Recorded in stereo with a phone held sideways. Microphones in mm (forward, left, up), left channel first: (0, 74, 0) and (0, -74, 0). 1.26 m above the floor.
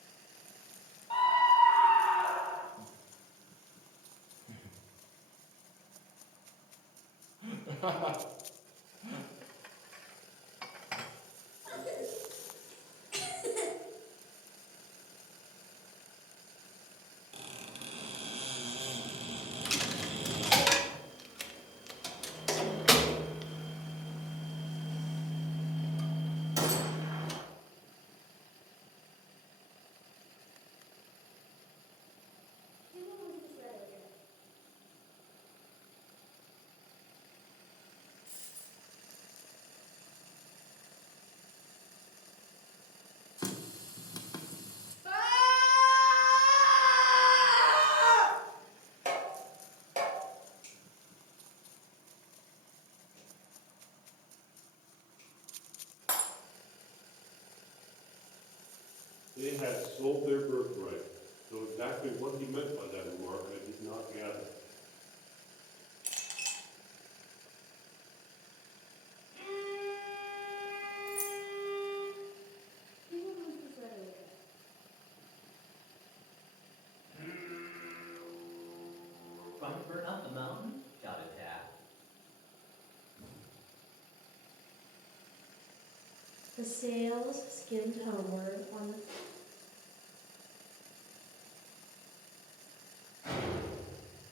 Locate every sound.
1.1 s a scream: 35° left (ahead or behind), 1.2 m; by 2.7 s 10° right (ahead or behind), 1.4 m
2.8 s laughter: 35° right (ahead or behind), 1.1 m
9.4 s dishes clattering: 10° right (ahead or behind), 0.6 m
11.7 s a cough: centre (ahead or behind), 2.5 m
17.3 s a squeak: 45° right (ahead or behind), 0.6 m
19.6 s a dropped coin: centre (ahead or behind), 0.6 m
26.6 s a gunshot: 25° right (ahead or behind), 0.8 m
32.9 s a woman speaking: 65° right (ahead or behind), 3 m
38.3 s a dropped coin: 40° left (ahead or behind), 2.5 m
43.4 s a running tap: 25° left (ahead or behind), 0.5 m
45.0 s a shout: 80° left, 1.1 m
49.0 s tapping: 55° right (ahead or behind), 1.5 m
50.6 s a finger snap: 30° right (ahead or behind), 3.5 m
56.1 s breaking glass: 10° right (ahead or behind), 1.7 m
59.4 s a man speaking: 65° right (ahead or behind), 3 m
66.0 s a clink: 60° right (ahead or behind), 0.6 m
69.3 s a violin: 50° right (ahead or behind), 1.9 m
71.1 s keys jangling: 85° left, 0.8 m
73.1 s a woman speaking: 50° right (ahead or behind), 3 m
77.0 s singing: 40° left (ahead or behind), 2.5 m
79.6 s a man speaking: 25° right (ahead or behind), 3 m
83.2 s an explosion: 25° right (ahead or behind), 1.0 m
86.6 s a woman speaking: 70° right (ahead or behind), 1.4 m
89.1 s a snare drum: 70° right (ahead or behind), 3.5 m
93.2 s an explosion: 25° left (ahead or behind), 2.5 m